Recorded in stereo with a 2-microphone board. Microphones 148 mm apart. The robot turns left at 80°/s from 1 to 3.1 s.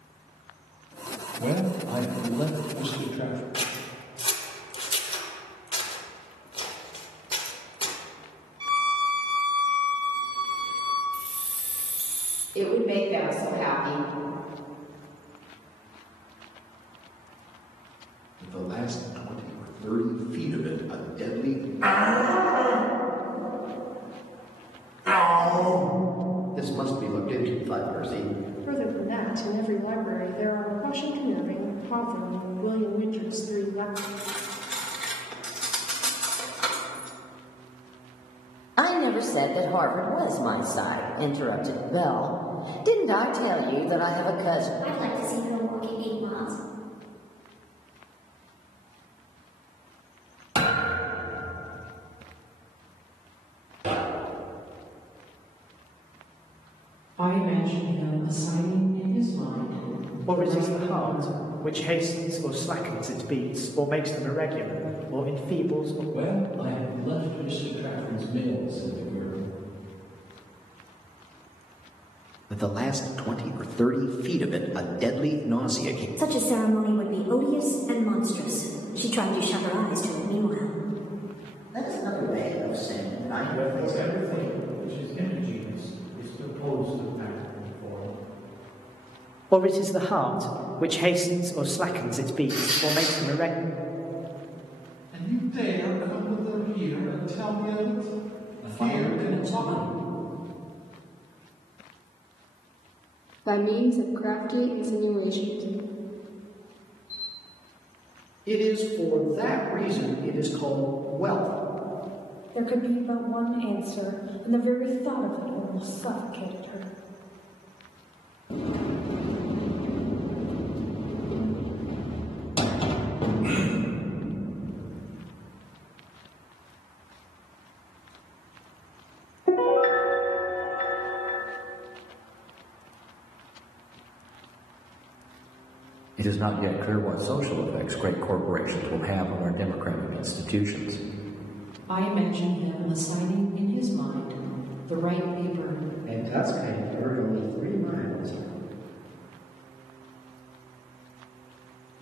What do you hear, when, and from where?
1.4 s a man speaking: 110° right, 0.7 m; by 3.4 s 115° left, 0.7 m
3.5 s scissors: 35° left (ahead or behind), 0.6 m
8.6 s a violin: 35° right (ahead or behind), 0.6 m
11.1 s keys jangling: centre (ahead or behind), 0.9 m
12.6 s a woman speaking: 65° right (ahead or behind), 1.9 m
18.4 s a man speaking: 5° left (ahead or behind), 1.3 m
21.8 s a shout: 10° right (ahead or behind), 1.8 m
26.6 s a man speaking: 5° left (ahead or behind), 1.1 m
28.7 s a woman speaking: 65° left (ahead or behind), 0.7 m
34.0 s cutlery clinking: 5° right (ahead or behind), 0.8 m
38.8 s a woman speaking: 30° left (ahead or behind), 0.6 m
44.8 s a woman speaking: 70° right (ahead or behind), 1.5 m
50.5 s a thud: 35° right (ahead or behind), 1.6 m
53.8 s knocking: 55° right (ahead or behind), 0.9 m
57.2 s a woman speaking: 65° right (ahead or behind), 2 m
60.3 s a man speaking: 5° left (ahead or behind), 0.7 m
66.1 s a man speaking: 55° right (ahead or behind), 2.5 m
72.5 s a man speaking: 5° left (ahead or behind), 0.6 m
76.2 s a woman speaking: 15° left (ahead or behind), 0.9 m
81.7 s a man speaking: 15° left (ahead or behind), 1.3 m
83.5 s a man speaking: 75° right (ahead or behind), 1.9 m
89.5 s a man speaking: centre (ahead or behind), 0.5 m
92.5 s a squeak: 35° right (ahead or behind), 2 m
95.1 s a man speaking: 5° left (ahead or behind), 1.4 m
98.6 s a man speaking: 50° right (ahead or behind), 1.6 m
103.5 s a woman speaking: 25° left (ahead or behind), 0.6 m
107.1 s a camera shutter: 60° right (ahead or behind), 2 m
108.5 s a man speaking: 5° left (ahead or behind), 1.2 m
112.5 s a woman speaking: 40° left (ahead or behind), 0.7 m
118.5 s a sliding door: 40° left (ahead or behind), 0.6 m
123.4 s throat clearing: 60° right (ahead or behind), 2 m
129.5 s a piano: 60° left (ahead or behind), 0.7 m
136.2 s a man speaking: 20° right (ahead or behind), 0.5 m
141.9 s a woman speaking: 50° right (ahead or behind), 1.2 m
146.1 s a man speaking: 85° right, 1.4 m